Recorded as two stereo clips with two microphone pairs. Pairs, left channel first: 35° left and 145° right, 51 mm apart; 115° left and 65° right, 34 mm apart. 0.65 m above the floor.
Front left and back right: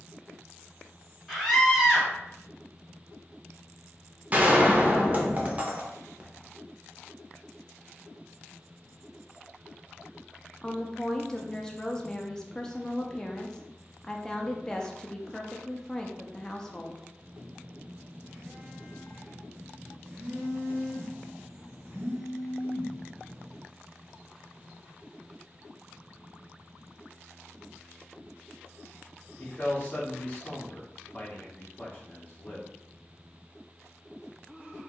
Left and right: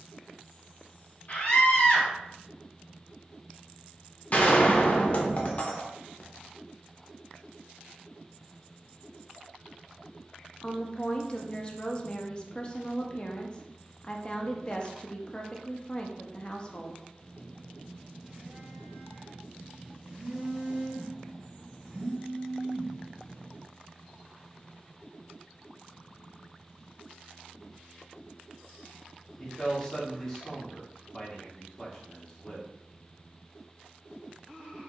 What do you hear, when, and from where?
1.3 s a scream: 135° left, 2 m
4.3 s a gunshot: 160° left, 0.7 m
10.6 s a woman speaking: 100° left, 0.5 m
17.2 s a phone buzzing: 110° right, 1.3 m
29.4 s a man speaking: 65° left, 1.0 m